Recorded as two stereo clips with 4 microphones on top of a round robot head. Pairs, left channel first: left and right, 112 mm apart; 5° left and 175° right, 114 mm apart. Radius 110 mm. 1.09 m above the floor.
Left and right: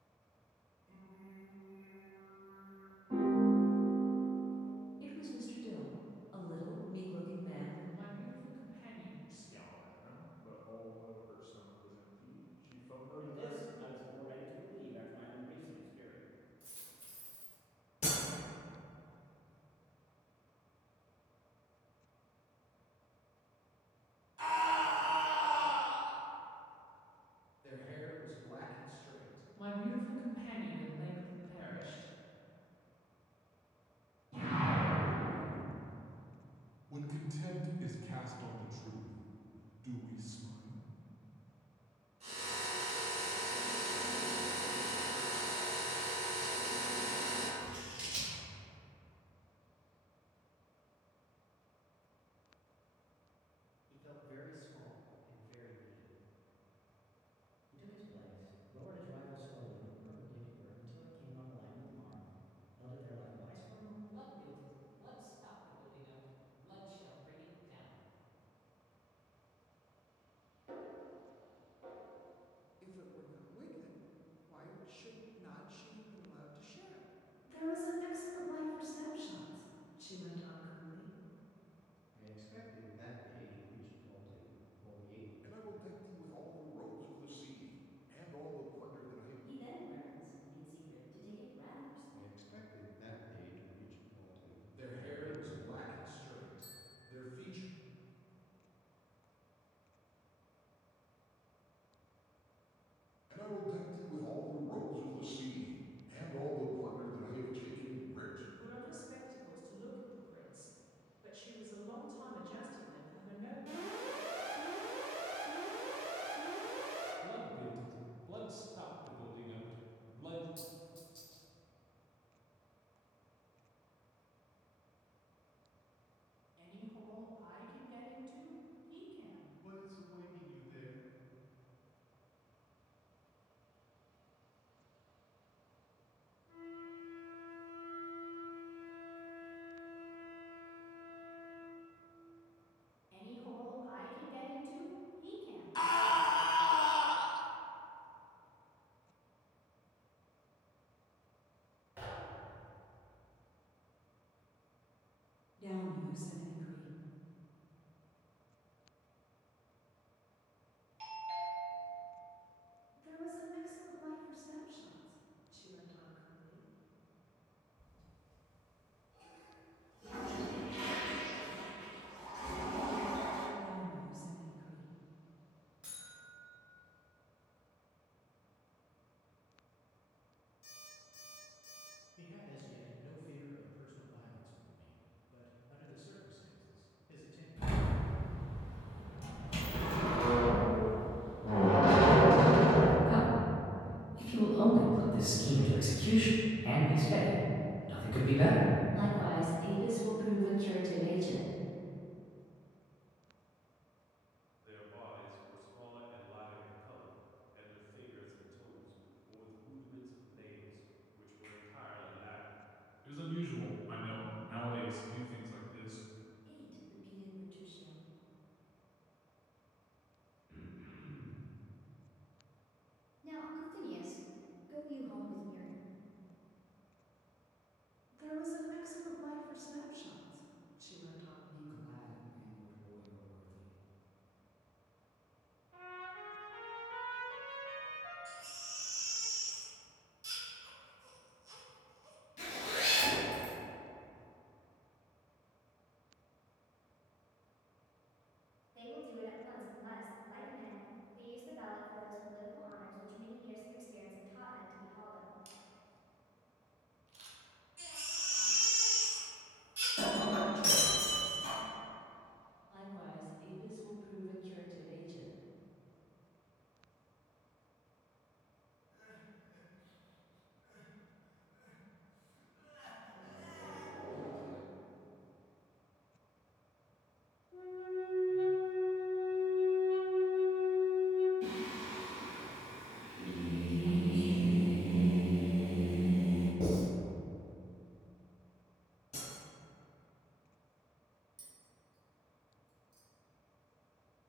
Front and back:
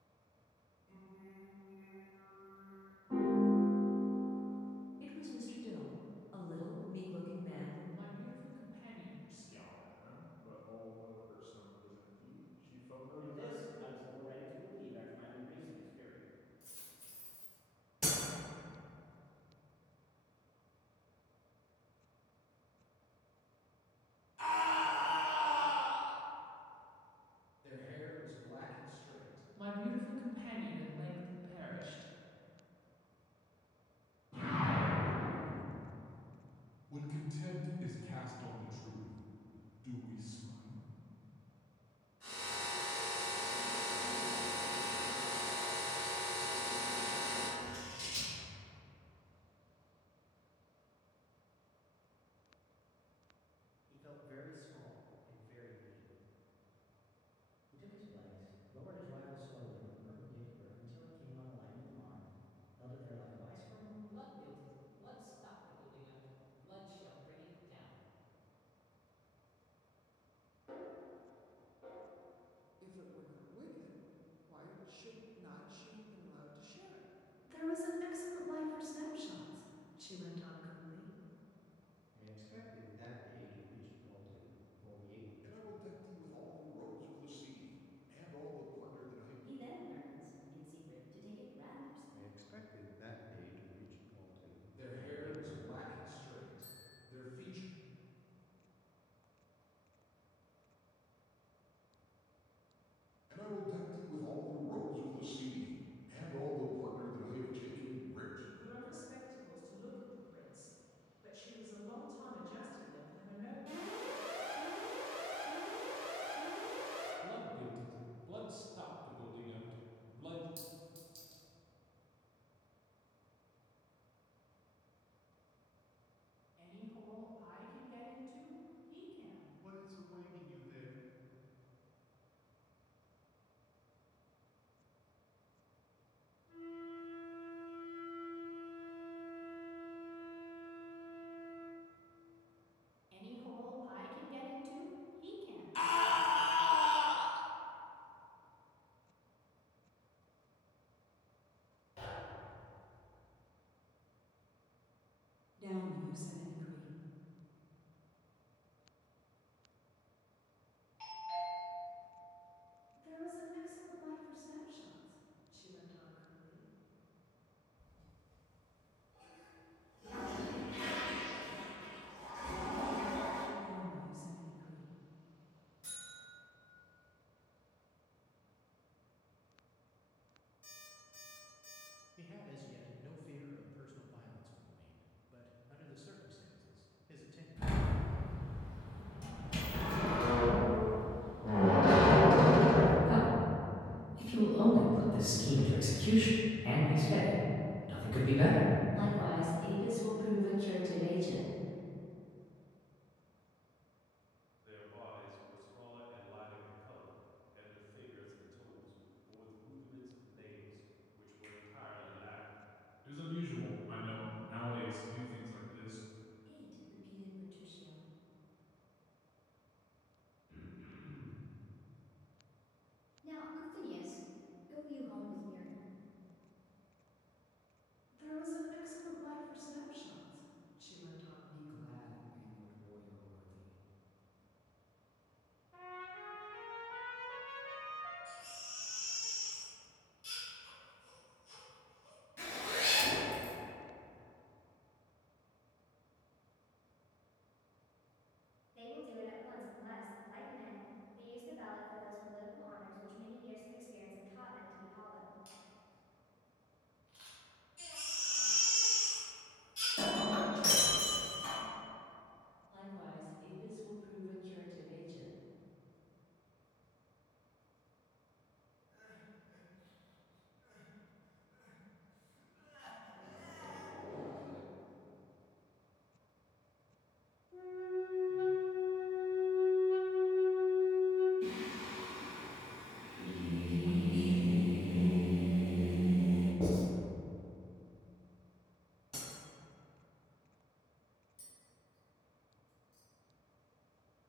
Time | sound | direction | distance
0.9 | singing | 50° right | 1.6 m
3.1 | a piano | 120° right | 0.5 m
5.0 | a woman speaking | 60° left | 0.7 m
7.9 | a woman speaking | 165° right | 0.6 m
9.3 | a man speaking | 30° left | 0.6 m
13.2 | a man speaking | 60° right | 1.3 m
16.6 | a dropped coin | 15° right | 2.0 m
18.0 | breaking glass | 95° left | 1.4 m
24.4 | a scream | 40° right | 1.6 m
27.6 | a man speaking | 15° left | 1.5 m
29.6 | a woman speaking | 140° left | 0.9 m
34.3 | a whoosh | 80° right | 1.4 m
36.9 | a man speaking | 40° right | 0.8 m
42.2 | a drill | 70° right | 1.8 m
47.6 | scissors | 10° right | 0.8 m
53.9 | a man speaking | 80° left | 1.0 m
57.7 | a man speaking | 60° right | 1.4 m
64.1 | a man speaking | 45° right | 1.7 m
70.7 | a snare drum | 80° right | 1.1 m
72.8 | a woman speaking | 175° left | 0.6 m
77.4 | a woman speaking | 100° left | 1.1 m
82.1 | a man speaking | 175° left | 1.0 m
85.4 | a man speaking | 15° left | 0.7 m
89.4 | a woman speaking | 145° left | 0.6 m
92.1 | a man speaking | 80° left | 0.6 m
94.8 | a man speaking | 55° right | 1.3 m
96.6 | a bell | straight ahead | 1.9 m
103.3 | a man speaking | 50° left | 1.1 m
108.4 | a man speaking | 55° right | 1.3 m
113.7 | an alarm | 125° right | 0.6 m
117.2 | a man speaking | 140° right | 0.7 m
120.6 | a clink | 150° left | 1.1 m
126.6 | a woman speaking | 45° right | 1.1 m
129.6 | a man speaking | 105° left | 1.1 m
136.5 | a flute | 20° left | 1.5 m
143.1 | a woman speaking | 160° left | 0.8 m
145.8 | a scream | 40° left | 0.5 m
152.0 | knocking | 15° right | 1.0 m
155.6 | a woman speaking | 135° left | 0.9 m
161.0 | a doorbell | 75° right | 1.5 m
163.0 | a woman speaking | 25° right | 1.9 m
167.8 | a toilet flushing | 5° right | 1.7 m
173.6 | a woman speaking | 10° right | 1.8 m
175.8 | a buzzer | 10° right | 0.9 m
180.6 | an alarm clock | 80° left | 0.8 m
182.2 | a man speaking | 95° left | 0.5 m
187.6 | a door slam | 55° left | 1.5 m
193.1 | a man speaking | 50° left | 1.1 m
198.9 | a woman speaking | 35° right | 2.0 m
204.6 | a man speaking | 135° right | 0.8 m
211.4 | a finger snap | 155° left | 0.9 m
213.0 | a man speaking | straight ahead | 1.9 m
216.4 | a woman speaking | 15° left | 1.4 m
220.5 | throat clearing | 10° right | 1.1 m
223.2 | a woman speaking | 25° right | 1.8 m
228.1 | a woman speaking | 25° right | 1.0 m
231.5 | a man speaking | 105° left | 1.3 m
235.7 | a trumpet | 75° right | 0.5 m
238.2 | a baby crying | 25° right | 0.5 m
242.4 | a zipper | 75° left | 0.9 m
248.8 | a woman speaking | 35° right | 1.5 m
255.4 | a camera shutter | 95° right | 0.6 m
257.8 | a baby crying | 15° right | 1.5 m
260.0 | breaking glass | 60° left | 1.1 m
262.7 | a woman speaking | 10° right | 1.9 m
268.9 | crying | 105° left | 1.1 m
273.1 | a microwave | 95° right | 0.7 m
277.5 | a flute | 60° left | 0.6 m
281.4 | singing | 125° right | 0.7 m
286.6 | writing | 95° right | 0.9 m
289.1 | breaking glass | 95° left | 1.7 m
291.4 | tapping | 35° right | 0.9 m